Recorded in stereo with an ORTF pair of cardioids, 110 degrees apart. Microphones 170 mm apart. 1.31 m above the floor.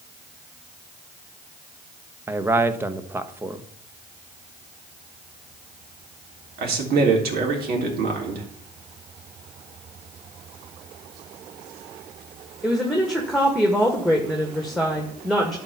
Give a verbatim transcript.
I arrived on the platform. I submitted to every candid mind. It was a miniature copy of all the great men of Versailles, not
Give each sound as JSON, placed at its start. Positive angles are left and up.
{"t": 2.3, "sound": "a man speaking", "azimuth_deg": -15, "distance_m": 1.1}
{"t": 6.6, "sound": "a man speaking", "azimuth_deg": -60, "distance_m": 3.5}
{"t": 12.6, "sound": "a woman speaking", "azimuth_deg": 0, "distance_m": 1.9}